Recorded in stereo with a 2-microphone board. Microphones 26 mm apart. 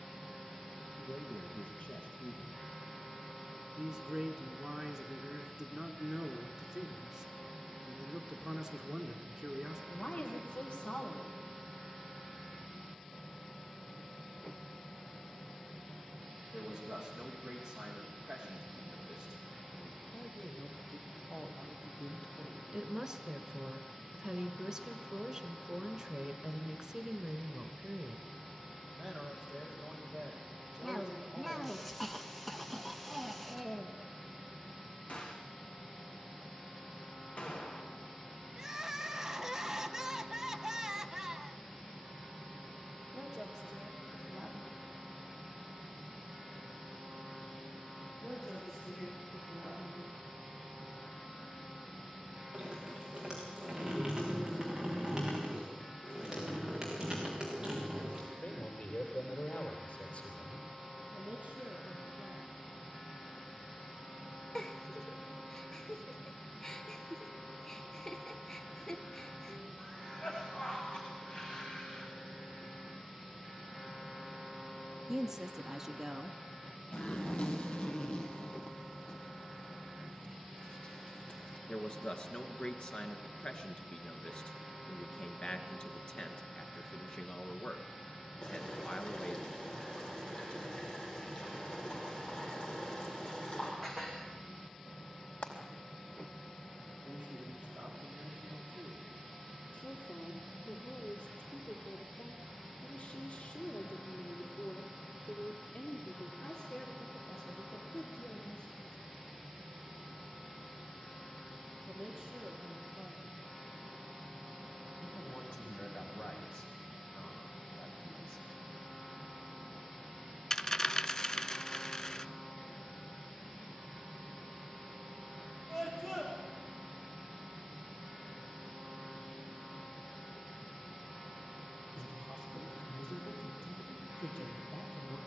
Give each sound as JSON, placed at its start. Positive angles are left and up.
{"t": 1.0, "sound": "a man speaking", "side_deg": 65, "distance_m": 2.5}
{"t": 3.8, "sound": "a man speaking", "side_deg": -25, "distance_m": 1.7}
{"t": 9.9, "sound": "a woman speaking", "side_deg": 60, "distance_m": 4.0}
{"t": 16.5, "sound": "a man speaking", "side_deg": -20, "distance_m": 6.0}
{"t": 20.1, "sound": "a woman speaking", "side_deg": 30, "distance_m": 3.5}
{"t": 22.7, "sound": "a woman speaking", "side_deg": -25, "distance_m": 1.5}
{"t": 28.9, "sound": "a man speaking", "side_deg": -15, "distance_m": 4.0}
{"t": 30.8, "sound": "a cough", "side_deg": 5, "distance_m": 1.5}
{"t": 35.1, "sound": "a gunshot", "side_deg": 65, "distance_m": 4.0}
{"t": 38.6, "sound": "crying", "side_deg": -20, "distance_m": 0.8}
{"t": 43.1, "sound": "a woman speaking", "side_deg": 15, "distance_m": 4.0}
{"t": 48.2, "sound": "a woman speaking", "side_deg": 20, "distance_m": 8.0}
{"t": 52.5, "sound": "dripping", "side_deg": -15, "distance_m": 5.5}
{"t": 58.4, "sound": "a man speaking", "side_deg": 55, "distance_m": 3.5}
{"t": 61.1, "sound": "a woman speaking", "side_deg": -65, "distance_m": 4.5}
{"t": 64.5, "sound": "a giggle", "side_deg": 20, "distance_m": 1.3}
{"t": 69.8, "sound": "a cough", "side_deg": 40, "distance_m": 9.0}
{"t": 75.1, "sound": "a woman speaking", "side_deg": -20, "distance_m": 1.2}
{"t": 76.9, "sound": "a zipper", "side_deg": 50, "distance_m": 2.5}
{"t": 81.7, "sound": "a man speaking", "side_deg": 45, "distance_m": 2.0}
{"t": 88.4, "sound": "boiling", "side_deg": 35, "distance_m": 6.5}
{"t": 93.8, "sound": "dishes clattering", "side_deg": 20, "distance_m": 5.0}
{"t": 95.4, "sound": "frying", "side_deg": 70, "distance_m": 4.0}
{"t": 97.0, "sound": "a man speaking", "side_deg": -40, "distance_m": 7.0}
{"t": 99.7, "sound": "a woman speaking", "side_deg": 55, "distance_m": 3.5}
{"t": 106.4, "sound": "a woman speaking", "side_deg": 25, "distance_m": 2.5}
{"t": 111.9, "sound": "a woman speaking", "side_deg": -5, "distance_m": 5.5}
{"t": 115.0, "sound": "a man speaking", "side_deg": 65, "distance_m": 6.0}
{"t": 120.5, "sound": "a dropped coin", "side_deg": 25, "distance_m": 0.5}
{"t": 125.7, "sound": "a scream", "side_deg": 15, "distance_m": 7.0}
{"t": 131.9, "sound": "a man speaking", "side_deg": 45, "distance_m": 5.0}